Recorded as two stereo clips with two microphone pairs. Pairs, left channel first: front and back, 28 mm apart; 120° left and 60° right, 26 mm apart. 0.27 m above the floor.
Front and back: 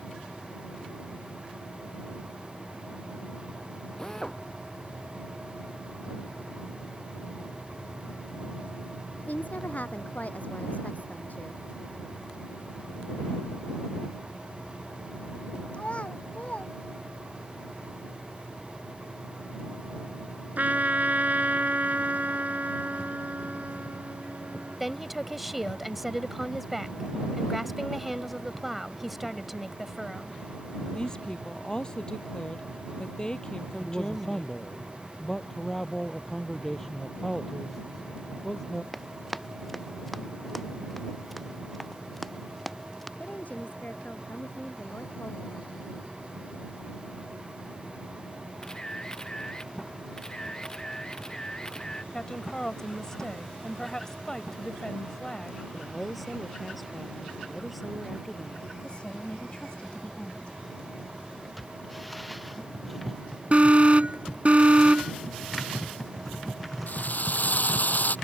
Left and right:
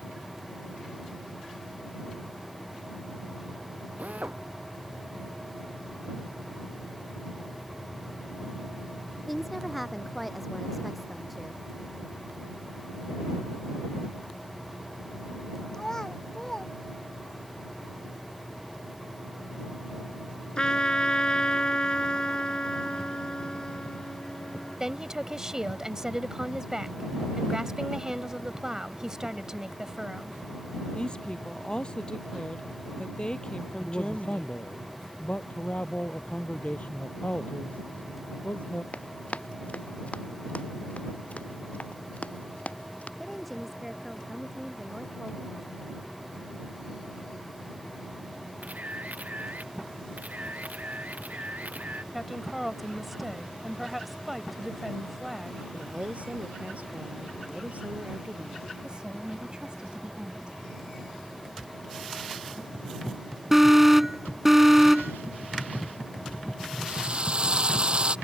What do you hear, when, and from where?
4.0 s a drill: 65° right
9.3 s a woman speaking: 30° left
15.7 s a child speaking: 50° left
20.6 s a trumpet: 175° left
24.8 s a woman speaking: 95° right
30.9 s a woman speaking: 65° left
33.8 s a man speaking: 90° left
38.9 s running footsteps: 90° left
43.2 s a woman speaking: 30° left
48.6 s a camera shutter: 65° right
52.1 s a woman speaking: 15° left
55.7 s a woman speaking: 85° right
58.8 s a woman speaking: 25° right
63.5 s an alarm: 140° right
66.9 s a drill: 10° right